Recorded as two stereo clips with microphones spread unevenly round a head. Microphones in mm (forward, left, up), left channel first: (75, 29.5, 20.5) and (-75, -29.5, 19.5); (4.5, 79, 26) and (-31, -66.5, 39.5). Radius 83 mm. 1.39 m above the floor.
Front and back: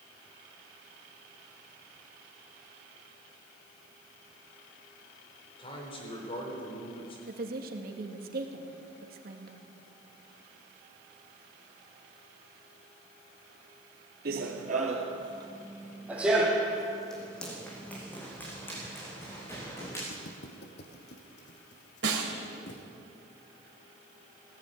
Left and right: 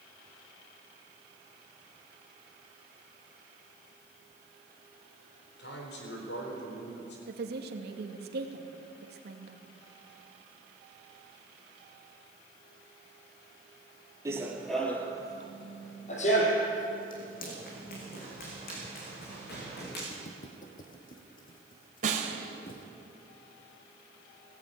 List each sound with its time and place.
5.6 s a man speaking: 80° left, 4 m
7.3 s a woman speaking: 120° right, 2 m
14.2 s running footsteps: 165° right, 2 m; by 20.0 s 95° left, 9 m
20.1 s footsteps: 35° left, 2 m
22.0 s a snare drum: 140° right, 3 m